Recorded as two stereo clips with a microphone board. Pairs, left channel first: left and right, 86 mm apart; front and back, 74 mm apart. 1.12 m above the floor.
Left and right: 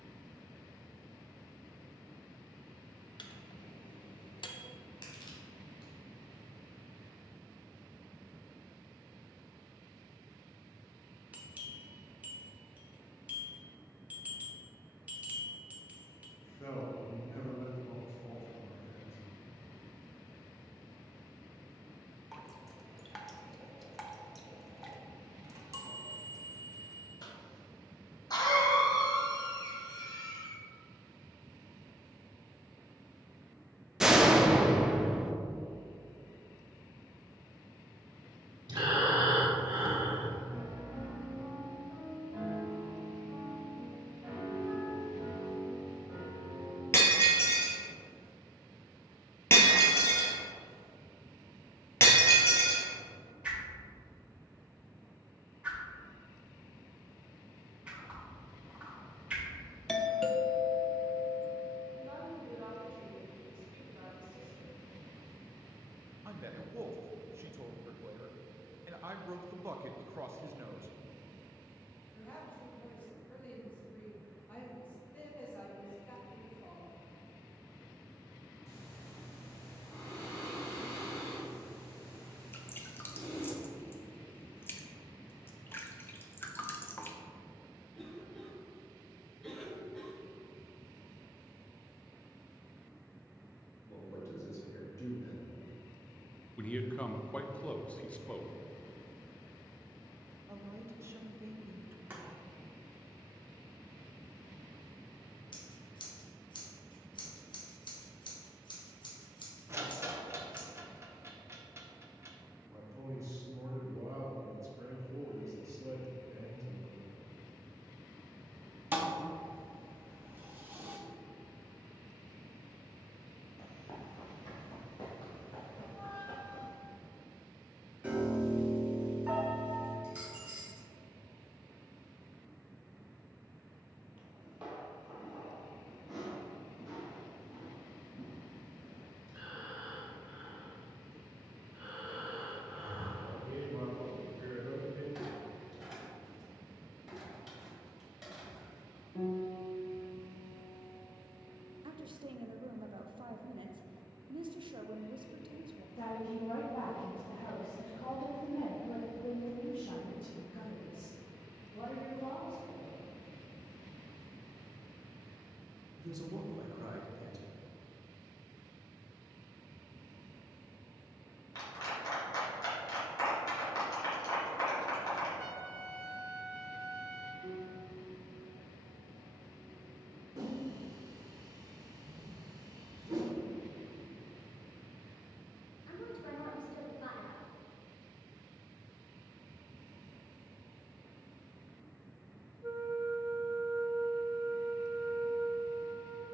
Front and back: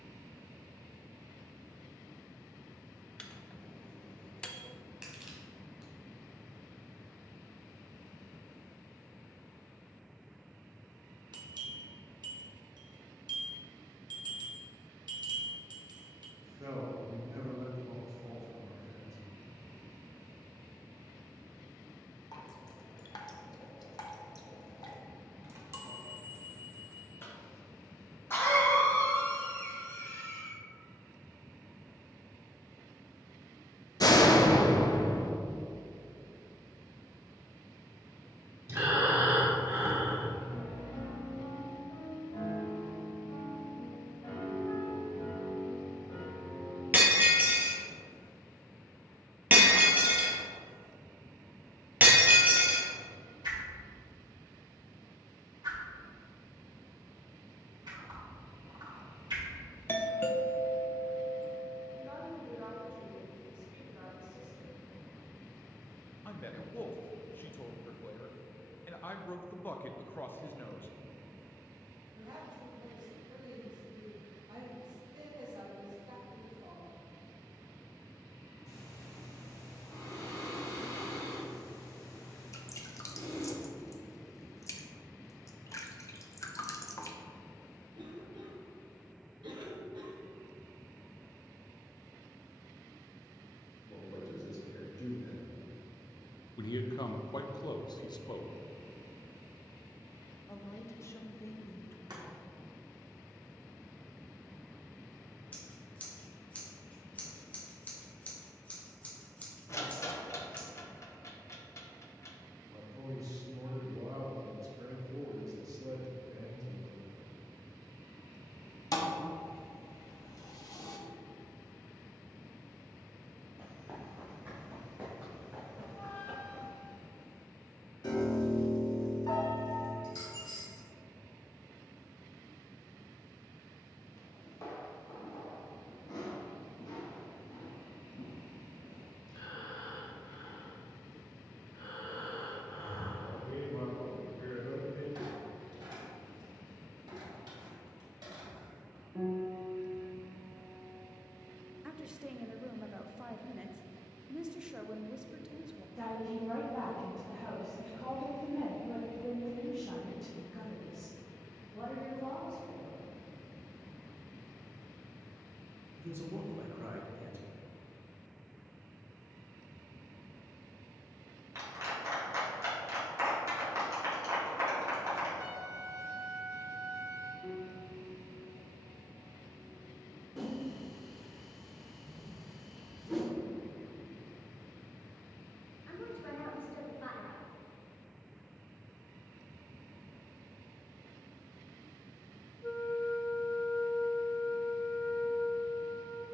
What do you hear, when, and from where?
3.2 s a microwave: 75° left, 0.6 m
5.0 s crushing: 100° left, 1.6 m
11.3 s a bell: 165° right, 0.9 m
16.4 s a man speaking: 145° left, 1.7 m
22.3 s dripping: straight ahead, 0.7 m
25.4 s a chime: 135° right, 0.9 m
27.2 s a cough: 55° left, 1.2 m
34.0 s a door slam: 5° right, 0.6 m
38.7 s breathing: 125° right, 1.6 m
40.5 s a piano: 20° right, 1.5 m
46.9 s breaking glass: 130° left, 1.4 m
53.4 s a whoosh: 165° right, 1.8 m
59.9 s a doorbell: 15° left, 0.6 m
61.9 s a woman speaking: 125° right, 1.7 m
66.2 s a man speaking: 50° right, 0.5 m
72.1 s a woman speaking: 160° left, 1.7 m
78.7 s breathing: 35° left, 2 m
82.5 s dripping: 30° left, 0.6 m
87.9 s a cough: 175° left, 1.4 m
93.9 s a man speaking: 35° left, 2.0 m
96.6 s a man speaking: 15° left, 0.5 m
100.5 s a woman speaking: 40° right, 0.7 m
102.1 s chopping: 155° right, 1.4 m
105.5 s scissors: 70° left, 1.3 m
109.7 s a rattle: 40° right, 0.7 m
112.7 s a man speaking: 140° right, 1.4 m
118.9 s a thud: 25° right, 0.8 m
123.6 s running footsteps: 120° left, 2.0 m; by 126.7 s 105° left, 3.5 m
125.8 s a squeak: 45° left, 1.0 m
128.0 s a piano: 20° right, 1.1 m
130.0 s a dropped coin: 15° right, 2.5 m
134.2 s footsteps: 30° right, 1.6 m; by 139.1 s 10° left, 4 m
139.3 s breathing: 25° right, 2.5 m
143.2 s a man speaking: 40° right, 1.7 m
145.2 s a clunk: 175° right, 2 m
149.2 s a piano: 130° left, 1.4 m
151.8 s a woman speaking: 100° right, 0.5 m
155.9 s a woman speaking: 85° left, 1.3 m
161.7 s a woman speaking: 65° left, 1.6 m
166.0 s a man speaking: 125° right, 1.1 m
171.6 s a clap: 135° left, 2.5 m
175.4 s a trumpet: 145° left, 1.5 m
177.4 s a piano: 75° right, 1.1 m
180.4 s a whoosh: 90° right, 0.9 m
185.9 s a woman speaking: 65° left, 1.4 m
192.6 s a flute: 45° right, 0.9 m